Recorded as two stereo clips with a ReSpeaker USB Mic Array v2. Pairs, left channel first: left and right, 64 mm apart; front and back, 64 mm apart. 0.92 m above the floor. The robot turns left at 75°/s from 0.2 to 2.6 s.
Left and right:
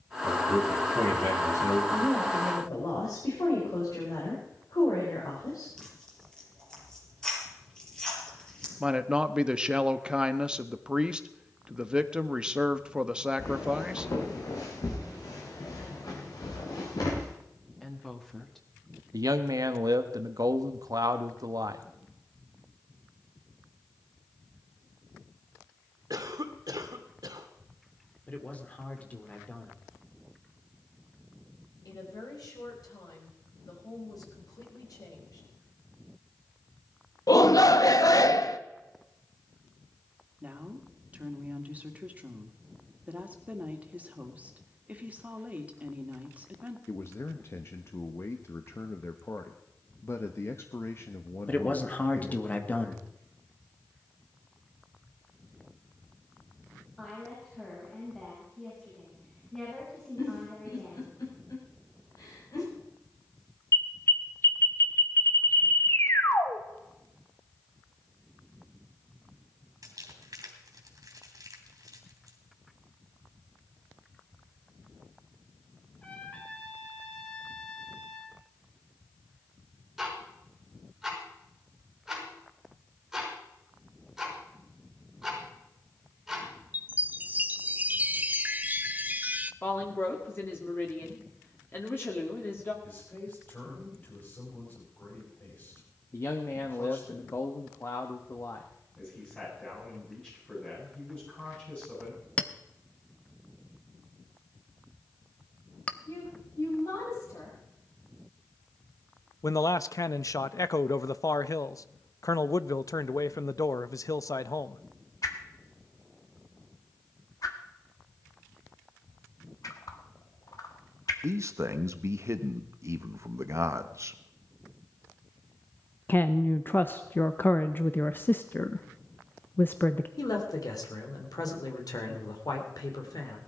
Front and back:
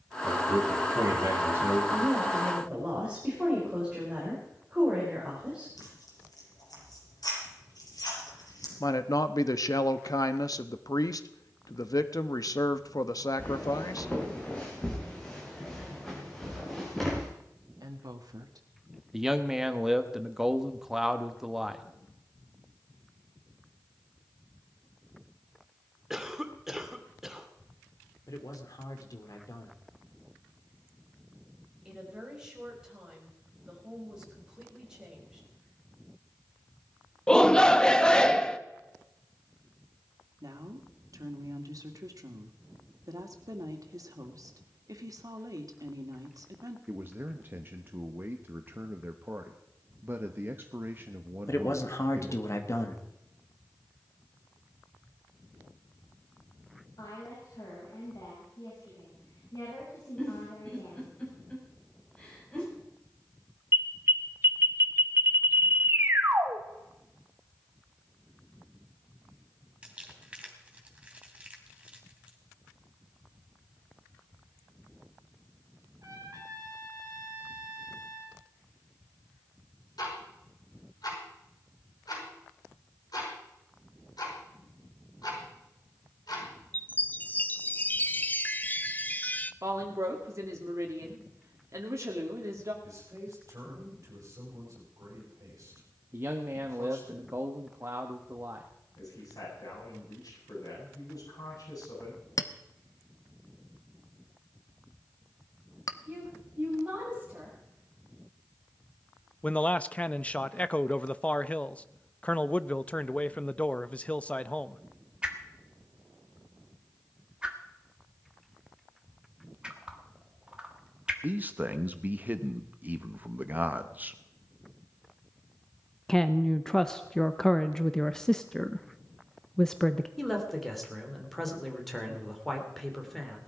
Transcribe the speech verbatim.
Like, for for an example, so You have to live with the loss before you closed your letter. Who were in your office? Might it not be the shallow kindness of the priest to the victim reserved for the sacrifice? And Beaufort. The young man lived in a golden cloud of delight. But it wasn't hard to do what I've done. In a very short time, the home was completely changed. Now, turn we unto Sir Tristram, that asked the knight his host, if he saw late any knight's adventure. It was their intention to await the return of their party, but at the expiration of one... But it wasn't hard to do what I've done. I left her and Beth yesterday, never to see either again. Bolingbroke was in his meridian, and Richelieu in his dock. His face turned to a semblance of grave haste. The young man lived in a golden cloud of delight. As he sat down and reached for them, he was conscious of it. You, you monster! When the last cannon shot echoed over the far hills, Colonel Woodville turned away from the door of his hillside home. These things be hidden even from the gods. Can you trust your courage with your sister? Whispered the... He left the guest room and presently returned with a white paper fan.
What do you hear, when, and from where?
0.2 s a man speaking: 130° right, 9.5 m; by 1.8 s 110° left, 9.5 m
1.9 s a woman speaking: 160° left, 5 m; by 5.7 s 110° left, 5 m
5.8 s tearing paper: 10° left, 5.5 m
8.8 s a man speaking: 15° right, 1.0 m
13.4 s footsteps: 65° left, 3.5 m; by 17.3 s 85° left, 5.5 m
17.8 s a woman speaking: 175° left, 1.3 m
19.1 s a man speaking: 95° right, 1.0 m
26.1 s a cough: 95° right, 2 m
28.3 s a man speaking: 25° left, 2.5 m
31.9 s a woman speaking: 100° left, 5.5 m
37.3 s a shout: 80° left, 0.9 m
40.4 s a woman speaking: 155° right, 2.0 m
46.9 s a man speaking: 130° left, 1.0 m
51.5 s a man speaking: 30° left, 1.8 m
57.0 s a woman speaking: 10° left, 6.5 m
60.2 s a giggle: 75° left, 6.5 m
63.7 s an alarm: 130° left, 1.2 m
69.8 s crumpling: 105° right, 3 m
76.0 s a trumpet: 155° left, 3.5 m
80.0 s ticking: 5° right, 6 m
86.7 s a chime: 45° right, 0.6 m
89.6 s a woman speaking: 140° left, 2.5 m
92.8 s a man speaking: 135° left, 5.5 m
96.1 s a man speaking: 130° left, 1.2 m
99.0 s a man speaking: 20° left, 8.5 m
102.4 s a clink: 20° left, 0.9 m
106.1 s a woman speaking: 115° left, 7 m
109.4 s a man speaking: 70° left, 0.6 m
115.2 s a whoosh: 105° left, 1.7 m
121.2 s a man speaking: 120° right, 0.9 m
126.1 s a woman speaking: 75° left, 0.6 m
130.2 s a man speaking: 90° left, 3 m